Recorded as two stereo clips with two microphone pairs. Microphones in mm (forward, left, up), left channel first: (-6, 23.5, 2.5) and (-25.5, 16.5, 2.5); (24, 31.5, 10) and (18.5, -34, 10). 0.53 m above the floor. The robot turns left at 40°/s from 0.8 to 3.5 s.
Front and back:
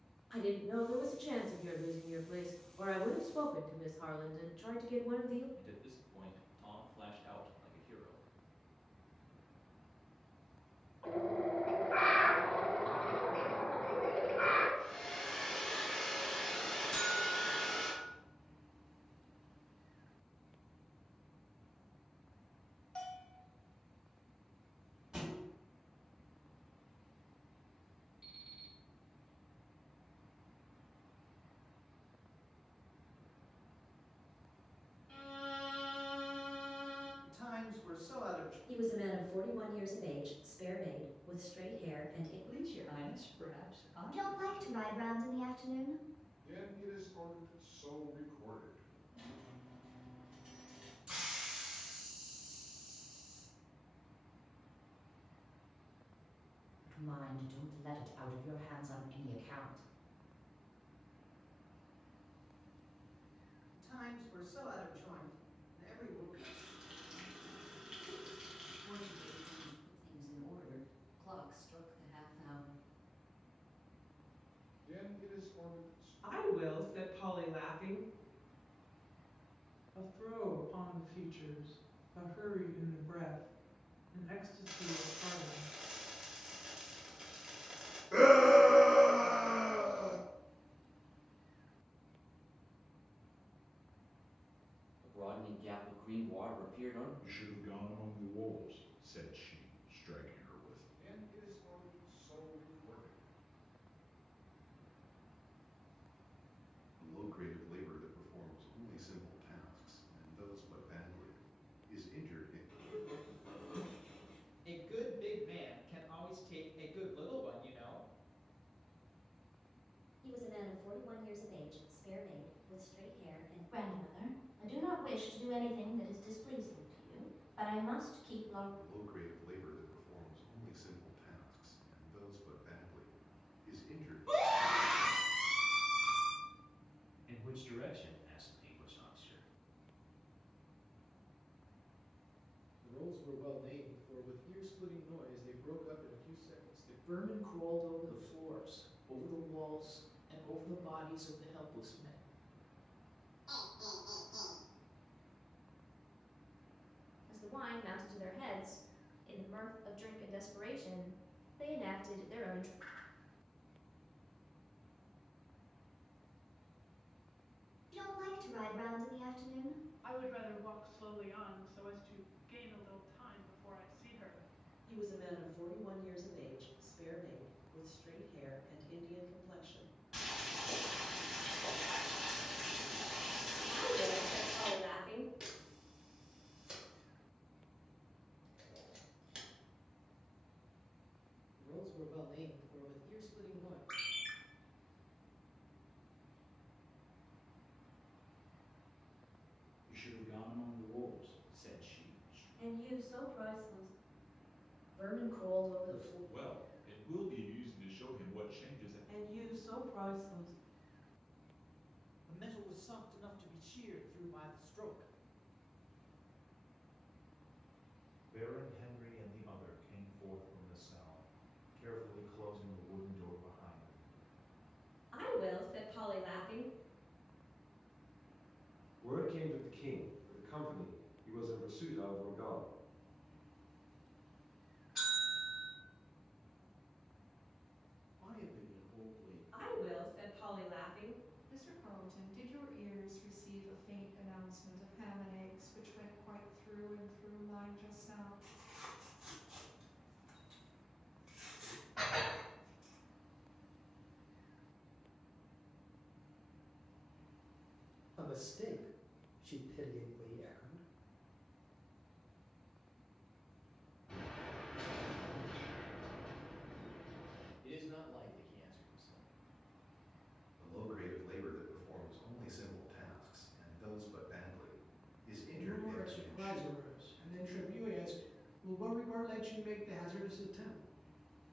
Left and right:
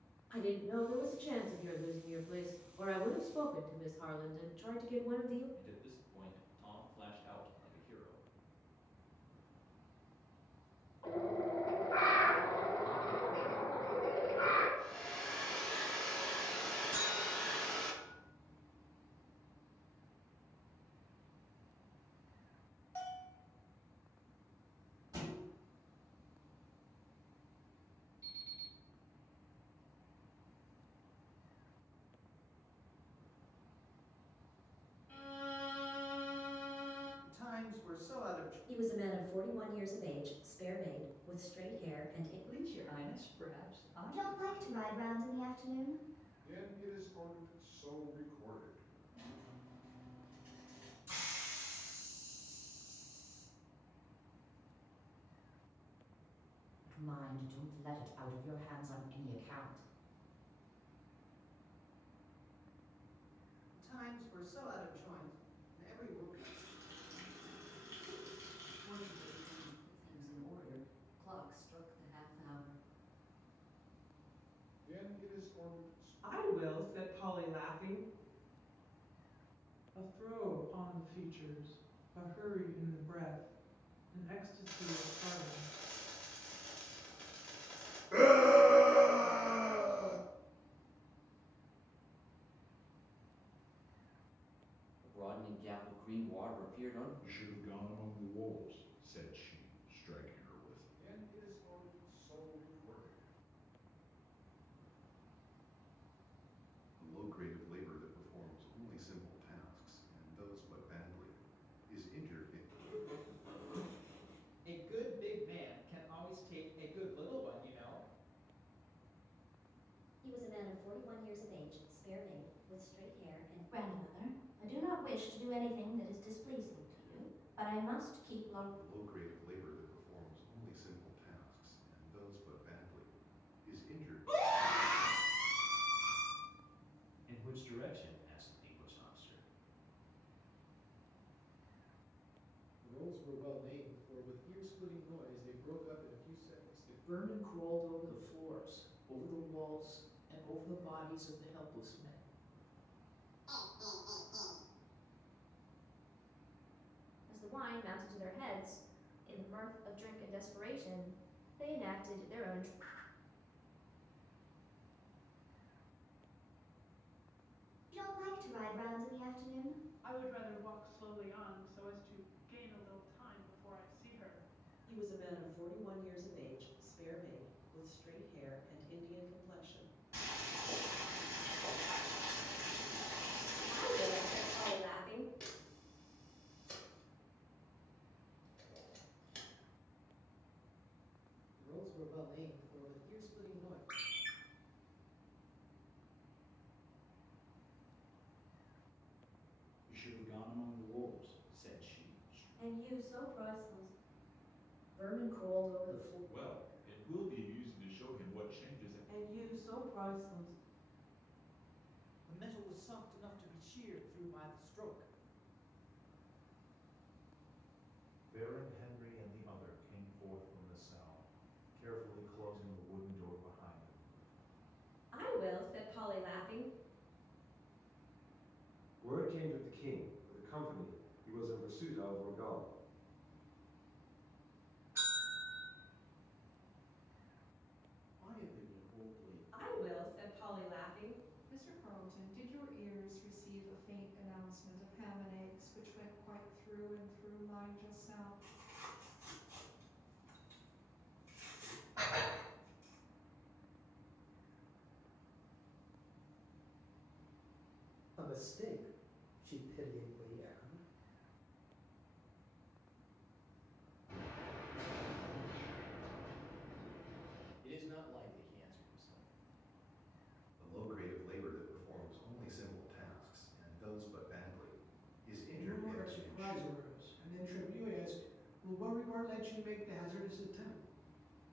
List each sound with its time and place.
0.3 s a woman speaking: 95° left, 0.7 m; by 5.5 s 10° right, 0.7 m
5.6 s a man speaking: 120° left, 0.7 m
11.0 s a bird: 70° left, 0.6 m
14.8 s a hair dryer: 15° left, 0.5 m
16.9 s a buzzer: 30° left, 1.5 m
22.9 s a bell: 30° left, 0.6 m
25.1 s a thud: 105° right, 1.2 m
28.2 s an alarm clock: 115° right, 1.0 m
35.1 s a violin: 30° left, 0.6 m
37.2 s a man speaking: 65° right, 1.4 m
38.7 s a woman speaking: straight behind, 1.1 m
42.5 s a man speaking: 115° left, 1.1 m
44.1 s a woman speaking: 75° right, 1.4 m
46.4 s a man speaking: 150° right, 1.2 m
49.1 s a squeak: 155° right, 1.2 m
51.1 s a hiss: 140° right, 1.5 m
56.9 s a woman speaking: 45° right, 1.1 m
63.7 s a man speaking: 145° left, 1.2 m
66.3 s a running tap: 120° right, 0.6 m
68.7 s a woman speaking: 135° right, 1.7 m
74.8 s a man speaking: 125° right, 1.5 m
76.2 s a woman speaking: 80° right, 0.9 m
80.0 s a woman speaking: 55° right, 0.7 m
84.7 s frying: 155° left, 0.7 m
88.1 s a shout: 110° right, 0.9 m
95.0 s a man speaking: 170° left, 0.8 m
97.2 s a man speaking: 120° left, 0.7 m
100.9 s a man speaking: 130° right, 1.6 m
107.0 s a man speaking: 160° right, 0.7 m
112.7 s a sliding door: 30° left, 0.9 m
114.7 s a woman speaking: 80° right, 1.0 m
120.2 s a woman speaking: 135° left, 1.3 m
123.7 s a woman speaking: 125° right, 1.6 m
128.8 s a man speaking: 50° right, 0.7 m
134.3 s a scream: 145° left, 1.4 m
137.3 s a man speaking: 140° right, 1.7 m
142.8 s a man speaking: 135° right, 0.8 m
147.1 s a woman speaking: 115° left, 0.9 m
153.5 s laughter: 160° left, 1.3 m
157.3 s a woman speaking: 85° right, 0.8 m
162.8 s a whoosh: 70° right, 1.7 m
167.9 s a woman speaking: 65° right, 1.1 m
170.0 s a woman speaking: 60° left, 0.9 m
174.9 s a woman speaking: 40° left, 0.9 m
180.1 s boiling: 100° right, 1.6 m
183.7 s a woman speaking: 150° left, 1.2 m
185.4 s a camera shutter: 160° left, 0.8 m
191.6 s a man speaking: 95° right, 0.9 m
193.9 s a ringtone: 35° right, 0.6 m
199.9 s a man speaking: 20° left, 0.7 m
202.6 s a woman speaking: 135° right, 1.5 m
205.0 s a woman speaking: 125° right, 1.7 m
206.3 s a man speaking: 100° left, 0.8 m
209.1 s a woman speaking: 120° right, 1.0 m
212.3 s a man speaking: 10° right, 0.6 m
218.3 s a man speaking: 85° right, 0.9 m
225.1 s a woman speaking: 70° right, 0.7 m
229.0 s a man speaking: 90° right, 0.9 m
234.9 s a bell: 105° right, 1.7 m
238.2 s a man speaking: 150° right, 1.5 m
239.5 s a woman speaking: 170° left, 1.2 m
241.5 s a woman speaking: 50° left, 1.0 m
248.4 s tearing paper: 115° right, 1.6 m
252.0 s dishes clattering: 70° right, 1.2 m
258.2 s a man speaking: 120° right, 1.3 m
264.1 s an explosion: 45° left, 0.8 m
267.6 s a man speaking: 10° right, 1.0 m
270.6 s a man speaking: 155° right, 1.2 m
275.5 s a man speaking: 150° right, 1.5 m